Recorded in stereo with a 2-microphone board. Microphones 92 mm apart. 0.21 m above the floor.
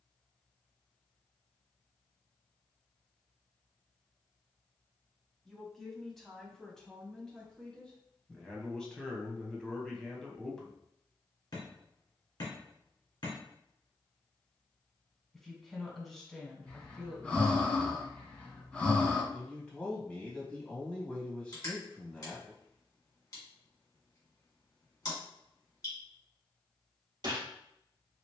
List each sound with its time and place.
5.5 s a woman speaking: centre (ahead or behind), 1.3 m; by 8.0 s 10° left (ahead or behind), 1.2 m
8.3 s a man speaking: 10° left (ahead or behind), 1.1 m
11.5 s hammering: 50° left (ahead or behind), 2.0 m
15.3 s a woman speaking: 5° left (ahead or behind), 1.5 m
16.7 s breathing: 15° left (ahead or behind), 1.7 m
19.3 s a man speaking: 15° left (ahead or behind), 1.4 m
21.5 s crushing: 50° left (ahead or behind), 2 m
27.2 s a gunshot: 55° right (ahead or behind), 1.1 m